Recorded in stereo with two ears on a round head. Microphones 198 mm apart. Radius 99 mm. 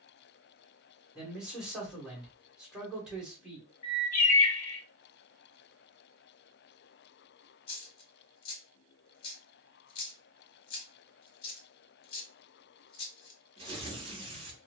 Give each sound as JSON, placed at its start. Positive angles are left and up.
{"t": 1.1, "sound": "a man speaking", "side_deg": -5, "distance_m": 1.8}
{"t": 3.8, "sound": "a bird", "side_deg": 40, "distance_m": 1.3}
{"t": 7.7, "sound": "a dropped coin", "side_deg": 70, "distance_m": 1.6}
{"t": 13.6, "sound": "tearing paper", "side_deg": -30, "distance_m": 2.5}